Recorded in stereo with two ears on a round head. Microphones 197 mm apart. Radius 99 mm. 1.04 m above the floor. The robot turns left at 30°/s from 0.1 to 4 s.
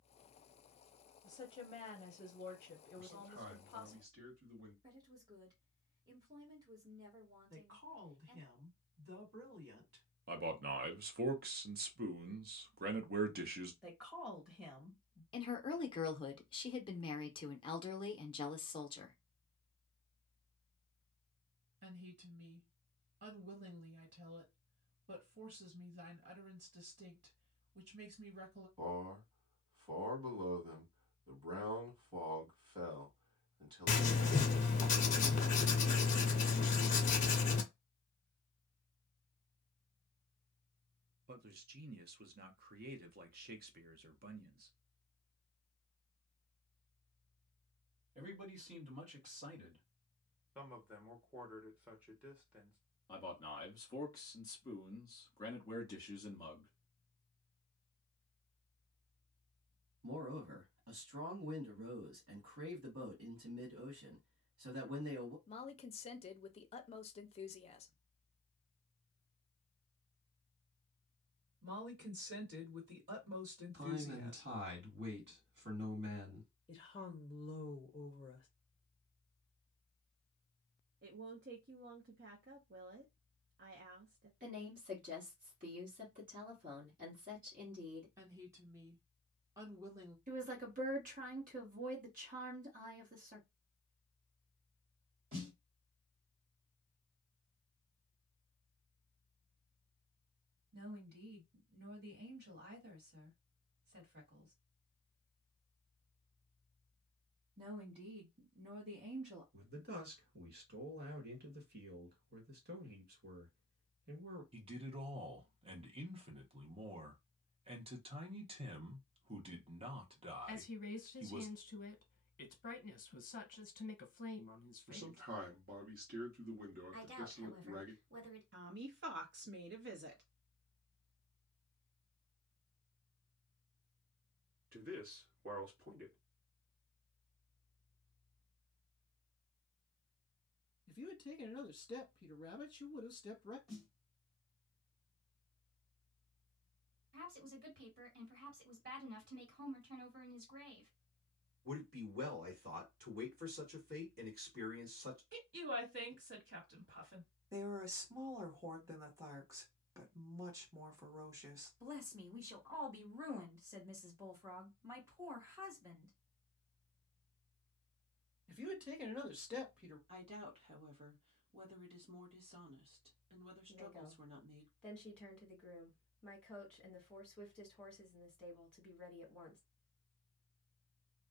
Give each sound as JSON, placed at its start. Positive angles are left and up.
{"t": 1.2, "sound": "a woman speaking", "azimuth_deg": 160, "distance_m": 0.6}
{"t": 3.0, "sound": "a man speaking", "azimuth_deg": -40, "distance_m": 1.4}
{"t": 4.8, "sound": "a woman speaking", "side_deg": -15, "distance_m": 1.3}
{"t": 7.5, "sound": "a woman speaking", "side_deg": -55, "distance_m": 1.6}
{"t": 10.3, "sound": "a man speaking", "side_deg": -45, "distance_m": 0.6}
{"t": 13.8, "sound": "a woman speaking", "side_deg": -5, "distance_m": 1.4}
{"t": 15.3, "sound": "a woman speaking", "side_deg": 25, "distance_m": 0.5}
{"t": 21.8, "sound": "a woman speaking", "side_deg": -50, "distance_m": 1.1}
{"t": 28.8, "sound": "a man speaking", "side_deg": -20, "distance_m": 1.5}
{"t": 33.9, "sound": "writing", "side_deg": 35, "distance_m": 0.6}
{"t": 41.3, "sound": "a man speaking", "side_deg": -45, "distance_m": 0.5}
{"t": 48.1, "sound": "a man speaking", "side_deg": -35, "distance_m": 1.4}
{"t": 50.5, "sound": "a man speaking", "side_deg": -5, "distance_m": 1.0}
{"t": 53.1, "sound": "a man speaking", "side_deg": 15, "distance_m": 1.2}
{"t": 60.0, "sound": "a man speaking", "side_deg": -65, "distance_m": 1.4}
{"t": 65.5, "sound": "a woman speaking", "side_deg": 30, "distance_m": 0.5}
{"t": 71.6, "sound": "a woman speaking", "side_deg": -45, "distance_m": 1.6}
{"t": 73.7, "sound": "a man speaking", "side_deg": -50, "distance_m": 1.9}
{"t": 76.7, "sound": "a woman speaking", "side_deg": 20, "distance_m": 0.6}
{"t": 81.0, "sound": "a woman speaking", "side_deg": -45, "distance_m": 0.5}
{"t": 84.4, "sound": "a woman speaking", "side_deg": -40, "distance_m": 1.4}
{"t": 88.2, "sound": "a woman speaking", "side_deg": -15, "distance_m": 0.8}
{"t": 90.3, "sound": "a woman speaking", "side_deg": -40, "distance_m": 1.2}
{"t": 95.3, "sound": "a snare drum", "side_deg": -40, "distance_m": 1.1}
{"t": 100.7, "sound": "a woman speaking", "side_deg": -45, "distance_m": 1.8}
{"t": 107.6, "sound": "a woman speaking", "side_deg": -30, "distance_m": 1.1}
{"t": 109.5, "sound": "a man speaking", "side_deg": -45, "distance_m": 1.2}
{"t": 114.5, "sound": "a man speaking", "side_deg": -25, "distance_m": 0.8}
{"t": 120.5, "sound": "a woman speaking", "side_deg": 40, "distance_m": 0.9}
{"t": 124.9, "sound": "a man speaking", "side_deg": -40, "distance_m": 0.9}
{"t": 126.9, "sound": "a woman speaking", "side_deg": -55, "distance_m": 1.5}
{"t": 128.5, "sound": "a woman speaking", "side_deg": -50, "distance_m": 0.9}
{"t": 134.7, "sound": "a man speaking", "side_deg": -40, "distance_m": 1.2}
{"t": 140.9, "sound": "a man speaking", "side_deg": 20, "distance_m": 1.0}
{"t": 143.7, "sound": "a snare drum", "side_deg": 0, "distance_m": 1.1}
{"t": 147.1, "sound": "a woman speaking", "side_deg": -40, "distance_m": 1.8}
{"t": 151.7, "sound": "a man speaking", "side_deg": -40, "distance_m": 1.6}
{"t": 155.3, "sound": "a woman speaking", "side_deg": -50, "distance_m": 1.7}
{"t": 157.5, "sound": "a woman speaking", "side_deg": -15, "distance_m": 0.9}
{"t": 161.8, "sound": "a woman speaking", "side_deg": -15, "distance_m": 1.4}
{"t": 168.5, "sound": "a man speaking", "side_deg": -5, "distance_m": 1.1}
{"t": 170.1, "sound": "a woman speaking", "side_deg": -25, "distance_m": 1.0}
{"t": 173.7, "sound": "a woman speaking", "side_deg": 5, "distance_m": 1.4}